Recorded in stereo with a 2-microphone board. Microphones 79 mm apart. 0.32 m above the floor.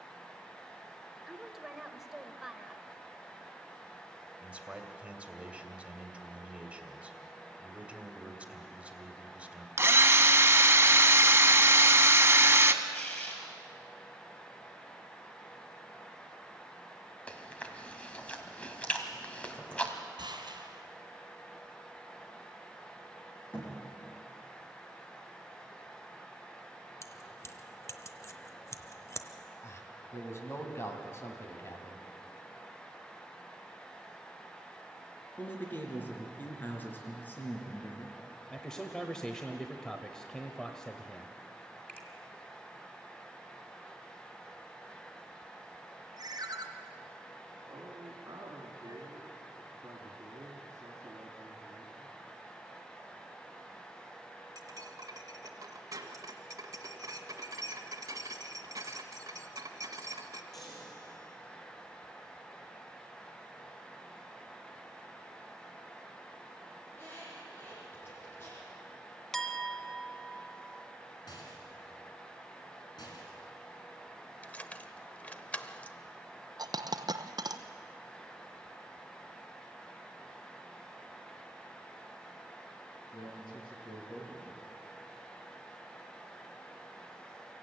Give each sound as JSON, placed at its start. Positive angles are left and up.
{"t": 1.3, "sound": "a woman speaking", "side_deg": -5, "distance_m": 1.2}
{"t": 4.4, "sound": "a man speaking", "side_deg": -15, "distance_m": 1.8}
{"t": 9.8, "sound": "a drill", "side_deg": -35, "distance_m": 1.0}
{"t": 12.8, "sound": "tearing paper", "side_deg": 25, "distance_m": 4.0}
{"t": 17.3, "sound": "chewing", "side_deg": 15, "distance_m": 1.8}
{"t": 20.2, "sound": "a gunshot", "side_deg": -70, "distance_m": 2.0}
{"t": 23.5, "sound": "a thud", "side_deg": 30, "distance_m": 8.0}
{"t": 27.0, "sound": "keys jangling", "side_deg": 40, "distance_m": 1.0}
{"t": 29.6, "sound": "a man speaking", "side_deg": 35, "distance_m": 2.5}
{"t": 35.4, "sound": "a man speaking", "side_deg": 25, "distance_m": 3.5}
{"t": 38.5, "sound": "a man speaking", "side_deg": 10, "distance_m": 1.1}
{"t": 41.9, "sound": "a finger snap", "side_deg": 20, "distance_m": 2.5}
{"t": 46.2, "sound": "a ringtone", "side_deg": -55, "distance_m": 2.0}
{"t": 47.7, "sound": "a man speaking", "side_deg": -40, "distance_m": 3.0}
{"t": 54.5, "sound": "cutlery clinking", "side_deg": -45, "distance_m": 1.6}
{"t": 60.5, "sound": "a chime", "side_deg": 50, "distance_m": 7.0}
{"t": 66.9, "sound": "a squeak", "side_deg": 30, "distance_m": 8.0}
{"t": 69.3, "sound": "a clink", "side_deg": 5, "distance_m": 0.8}
{"t": 71.3, "sound": "a rattle", "side_deg": 60, "distance_m": 4.5}
{"t": 74.4, "sound": "keys jangling", "side_deg": 20, "distance_m": 0.7}
{"t": 76.6, "sound": "a dropped coin", "side_deg": -60, "distance_m": 0.9}
{"t": 83.1, "sound": "a man speaking", "side_deg": 75, "distance_m": 4.5}